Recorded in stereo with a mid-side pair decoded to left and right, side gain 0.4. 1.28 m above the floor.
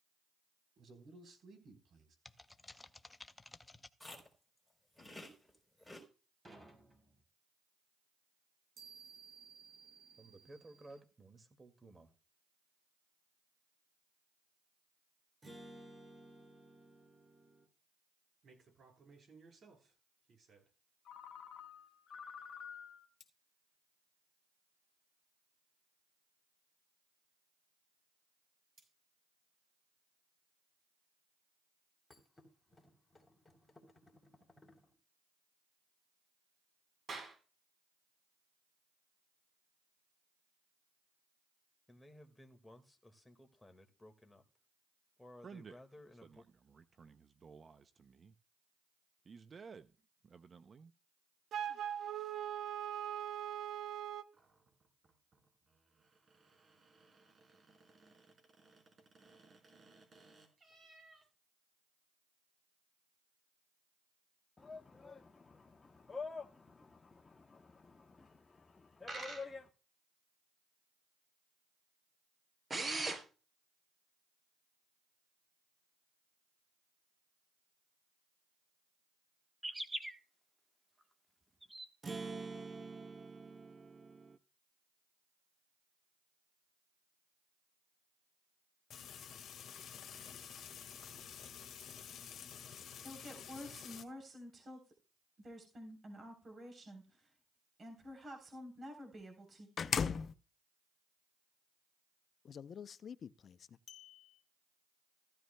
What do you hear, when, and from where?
0.8 s a man speaking: 55° right, 4 m
2.2 s typing on a keyboard: 20° left, 0.7 m
4.0 s chewing: 5° left, 4 m
6.5 s dishes clattering: 25° right, 5 m
8.8 s a chime: 60° right, 5 m
10.2 s a man speaking: 25° right, 2 m
15.4 s a guitar: 30° right, 4 m
18.4 s a man speaking: 50° right, 9 m
21.1 s a ringtone: 65° left, 1.7 m
23.2 s cutlery clinking: 50° left, 1.6 m
28.8 s cutlery clinking: 35° right, 6.5 m
32.1 s a thud: 25° left, 3 m
37.1 s a clap: 50° right, 4 m
41.9 s a man speaking: 15° left, 1.8 m
45.4 s a man speaking: 40° right, 0.5 m
51.5 s a flute: 65° right, 0.9 m
54.3 s a cupboard door: 40° right, 4 m
60.6 s a cat meowing: 35° right, 5.5 m
64.6 s a shout: 30° left, 0.8 m
69.1 s a dropped coin: 45° right, 3.5 m
72.7 s a drill: 30° right, 5.5 m
79.6 s a bird: 10° right, 1.2 m
82.0 s a guitar: 25° right, 0.7 m
88.9 s frying: 65° left, 1.6 m
93.0 s a woman speaking: 35° right, 3.5 m
99.8 s a door slam: 55° left, 0.6 m
102.5 s a man speaking: 55° left, 0.5 m
103.9 s a clink: 55° left, 1.0 m